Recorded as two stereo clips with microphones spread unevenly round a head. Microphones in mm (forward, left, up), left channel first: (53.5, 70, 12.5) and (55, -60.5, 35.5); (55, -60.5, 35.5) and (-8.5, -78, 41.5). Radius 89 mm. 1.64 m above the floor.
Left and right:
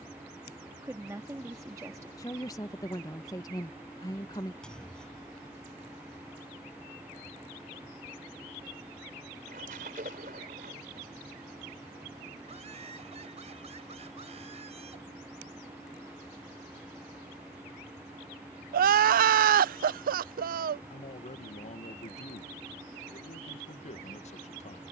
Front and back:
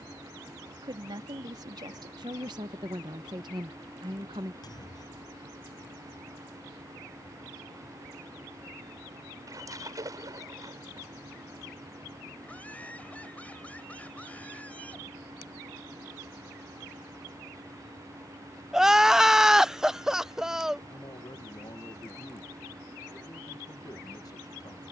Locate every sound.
0.8 s a woman speaking: 165° right
2.2 s a woman speaking: 165° left
4.6 s a clunk: 5° left
9.5 s a splash: 135° right
12.5 s laughter: 55° right
18.7 s crying: 80° right
20.9 s a man speaking: 60° left